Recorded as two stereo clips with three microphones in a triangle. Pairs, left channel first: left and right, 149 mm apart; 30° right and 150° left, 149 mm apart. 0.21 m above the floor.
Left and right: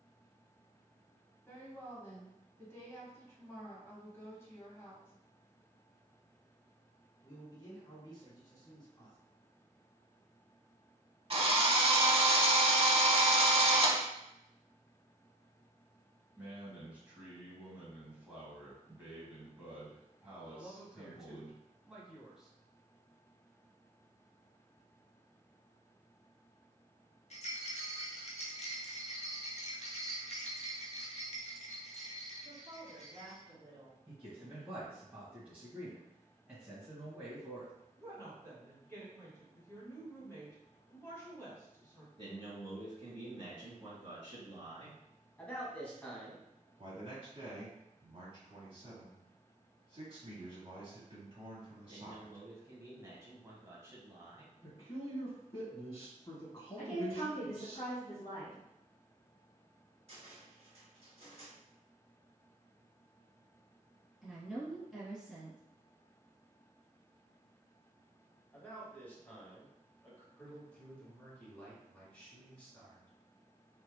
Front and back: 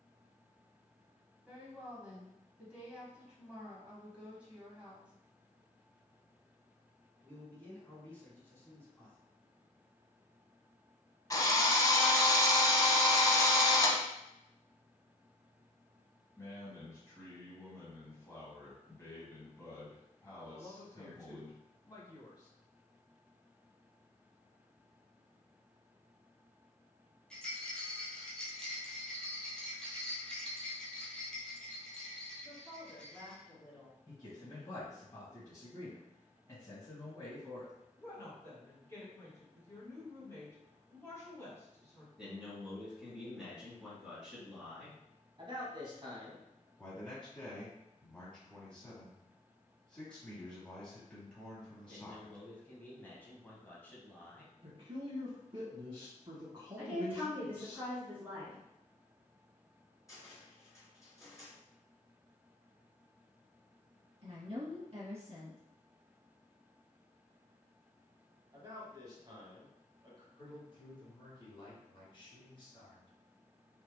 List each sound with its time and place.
1.5 s a woman speaking: 95° left, 1.2 m
7.2 s a man speaking: 45° left, 1.9 m
11.3 s a drill: 80° right, 0.6 m
16.4 s a man speaking: 30° right, 1.3 m
20.5 s a man speaking: 10° right, 1.2 m
27.3 s a rattle: 55° left, 1.1 m
32.5 s a woman speaking: 110° right, 1.4 m
34.1 s a man speaking: 30° right, 1.3 m
38.0 s a woman speaking: 30° left, 1.9 m
42.2 s a man speaking: 120° right, 1.7 m
45.4 s a man speaking: 165° left, 1.1 m
46.8 s a man speaking: 110° right, 1.9 m
51.9 s a man speaking: 80° right, 1.0 m
54.6 s a man speaking: 120° left, 1.3 m
56.8 s a woman speaking: 75° left, 1.8 m
60.1 s a cupboard door: 90° right, 1.6 m
64.2 s a woman speaking: 175° left, 1.8 m
68.5 s a man speaking: 155° left, 1.1 m
70.4 s a man speaking: 10° left, 1.9 m